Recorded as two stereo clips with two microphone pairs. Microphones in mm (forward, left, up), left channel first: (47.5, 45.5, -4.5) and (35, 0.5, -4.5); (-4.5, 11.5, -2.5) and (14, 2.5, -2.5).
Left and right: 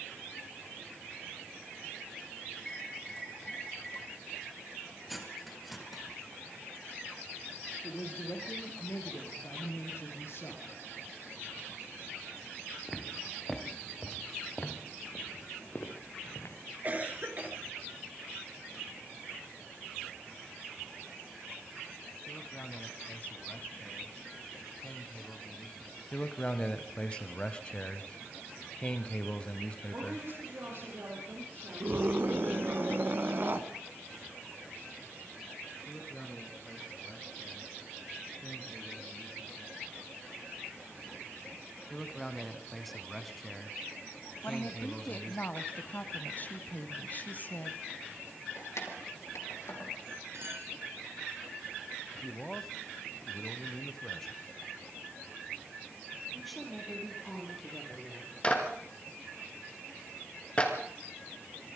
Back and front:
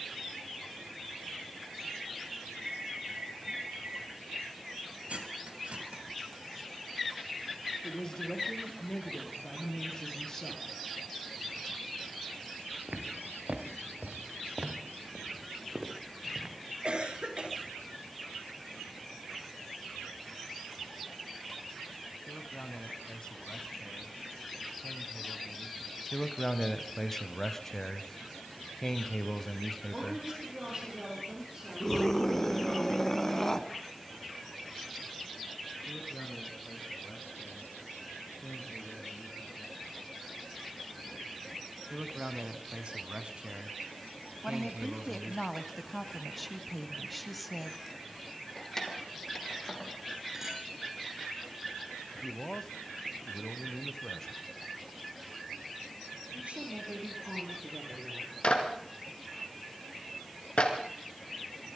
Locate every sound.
2.6 s an alarm: 5° right, 4.5 m
5.1 s cutlery clinking: 15° right, 3 m
7.8 s a woman speaking: 100° left, 5 m
12.9 s footsteps: 15° right, 3 m; by 16.6 s 45° left, 2.5 m
16.8 s a cough: 55° right, 3 m
22.3 s a man speaking: 115° left, 2 m
26.1 s a man speaking: 105° left, 1.3 m
29.9 s a woman speaking: 70° right, 9 m
31.8 s a scream: 135° right, 2.5 m
35.9 s a man speaking: 150° left, 3.5 m
41.9 s a man speaking: 15° right, 1.6 m
44.4 s a woman speaking: 70° left, 1.4 m
48.6 s keys jangling: 85° left, 3.5 m
50.3 s a clink: 90° right, 9 m
52.1 s a man speaking: 140° left, 1.1 m
56.3 s a woman speaking: 15° right, 6.5 m
58.4 s a clap: 135° left, 3 m